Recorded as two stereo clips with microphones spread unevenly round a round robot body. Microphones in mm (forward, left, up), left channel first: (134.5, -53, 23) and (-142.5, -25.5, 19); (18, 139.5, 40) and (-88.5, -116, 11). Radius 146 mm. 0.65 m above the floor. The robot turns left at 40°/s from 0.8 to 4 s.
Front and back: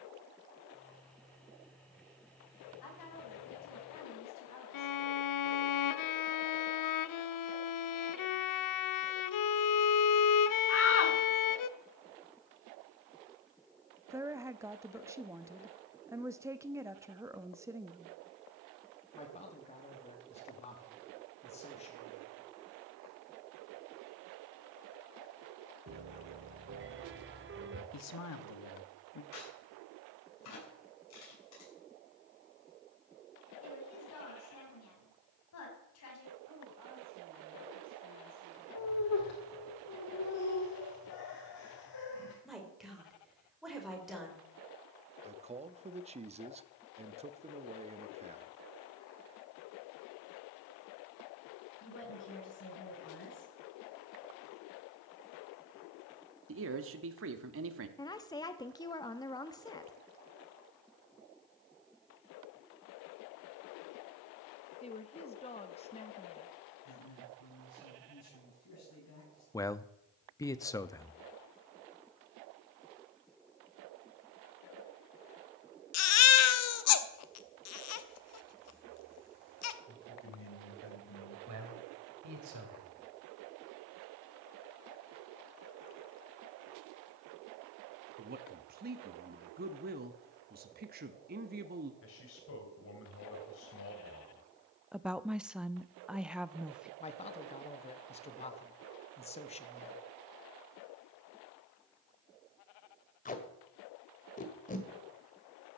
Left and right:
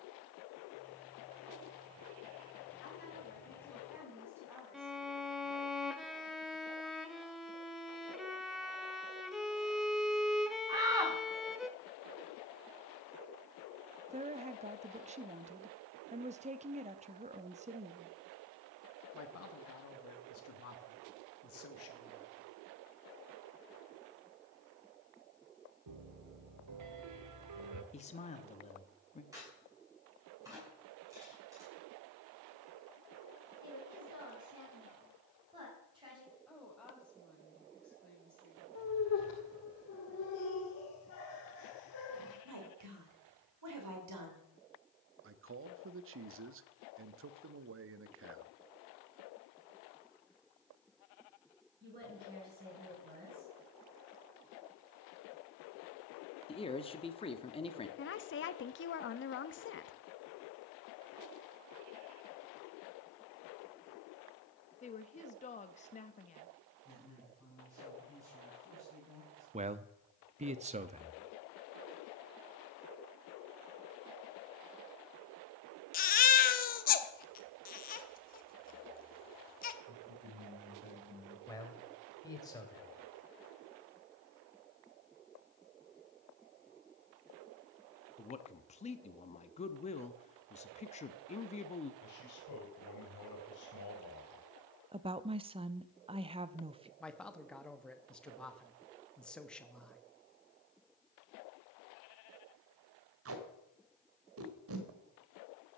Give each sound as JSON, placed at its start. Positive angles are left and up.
{"t": 2.8, "sound": "a woman speaking", "azimuth_deg": 15, "distance_m": 5.5}
{"t": 4.7, "sound": "a violin", "azimuth_deg": -20, "distance_m": 0.6}
{"t": 10.7, "sound": "a shout", "azimuth_deg": -40, "distance_m": 2.0}
{"t": 14.1, "sound": "a woman speaking", "azimuth_deg": -115, "distance_m": 0.7}
{"t": 19.1, "sound": "a man speaking", "azimuth_deg": 55, "distance_m": 1.3}
{"t": 25.9, "sound": "a piano", "azimuth_deg": -135, "distance_m": 1.0}
{"t": 27.9, "sound": "a man speaking", "azimuth_deg": 0, "distance_m": 1.0}
{"t": 29.3, "sound": "a crack", "azimuth_deg": -35, "distance_m": 7.5}
{"t": 33.6, "sound": "a woman speaking", "azimuth_deg": -40, "distance_m": 6.0}
{"t": 36.5, "sound": "a woman speaking", "azimuth_deg": 155, "distance_m": 4.0}
{"t": 38.8, "sound": "laughter", "azimuth_deg": 25, "distance_m": 1.9}
{"t": 42.5, "sound": "a woman speaking", "azimuth_deg": -95, "distance_m": 3.0}
{"t": 45.2, "sound": "a man speaking", "azimuth_deg": -125, "distance_m": 0.7}
{"t": 51.8, "sound": "a woman speaking", "azimuth_deg": -55, "distance_m": 9.5}
{"t": 56.5, "sound": "a man speaking", "azimuth_deg": 140, "distance_m": 1.2}
{"t": 58.0, "sound": "a woman speaking", "azimuth_deg": 60, "distance_m": 0.7}
{"t": 64.8, "sound": "a woman speaking", "azimuth_deg": 25, "distance_m": 0.9}
{"t": 66.8, "sound": "a man speaking", "azimuth_deg": -35, "distance_m": 6.0}
{"t": 69.5, "sound": "a man speaking", "azimuth_deg": -75, "distance_m": 0.6}
{"t": 75.9, "sound": "a baby crying", "azimuth_deg": 10, "distance_m": 0.9}
{"t": 79.9, "sound": "a man speaking", "azimuth_deg": -45, "distance_m": 6.0}
{"t": 81.5, "sound": "a man speaking", "azimuth_deg": 145, "distance_m": 3.0}
{"t": 88.2, "sound": "a man speaking", "azimuth_deg": 130, "distance_m": 0.8}
{"t": 92.0, "sound": "a man speaking", "azimuth_deg": 35, "distance_m": 3.0}
{"t": 94.9, "sound": "a woman speaking", "azimuth_deg": -105, "distance_m": 0.5}
{"t": 97.0, "sound": "a man speaking", "azimuth_deg": -30, "distance_m": 0.9}
{"t": 103.2, "sound": "tape being pulled", "azimuth_deg": -70, "distance_m": 1.8}